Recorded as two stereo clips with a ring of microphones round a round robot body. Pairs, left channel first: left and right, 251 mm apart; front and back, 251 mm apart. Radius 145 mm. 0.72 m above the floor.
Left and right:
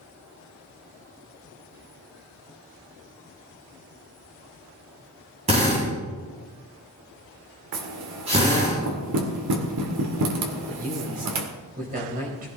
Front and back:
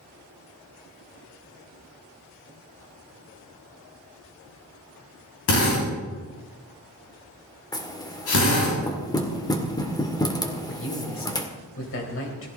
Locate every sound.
5.5 s a drill: 20° right, 7.5 m
7.7 s knocking: 75° right, 1.9 m
10.7 s a man speaking: 30° right, 4 m